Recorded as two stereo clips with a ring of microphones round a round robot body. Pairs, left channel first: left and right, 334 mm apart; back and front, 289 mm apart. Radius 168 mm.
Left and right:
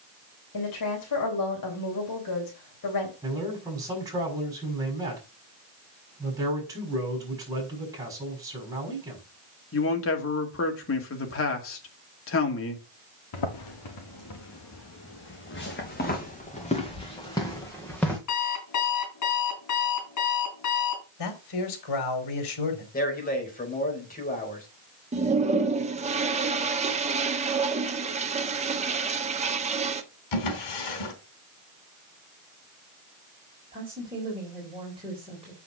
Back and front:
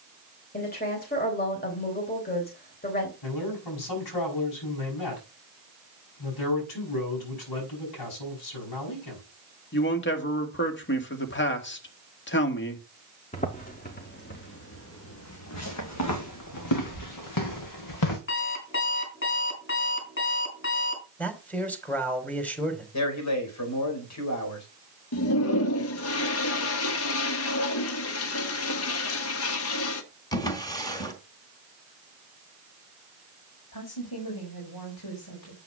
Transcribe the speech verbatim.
In the transfer or loan of movable goods, the rent... I learned from some travelers whom they met that there were two roads which led to the castle of Sir Malekin. You won't ever reproach me for the past. Tell me. That fierce growl reassured him. There he lay for more than two hours. Constantine Louis had warmed to his subject.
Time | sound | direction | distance
0.5 | a woman speaking | 120° left | 3 m
3.2 | a man speaking | 170° right | 6 m
9.7 | a man speaking | 135° left | 2 m
13.3 | footsteps | 115° left | 3 m
18.3 | an alarm clock | 130° left | 4 m
21.2 | a man speaking | 95° left | 3 m
22.9 | a man speaking | 155° left | 4 m
25.1 | a toilet flushing | 155° right | 1.1 m
30.3 | a drawer | 105° left | 3.5 m
33.7 | a woman speaking | 165° right | 4 m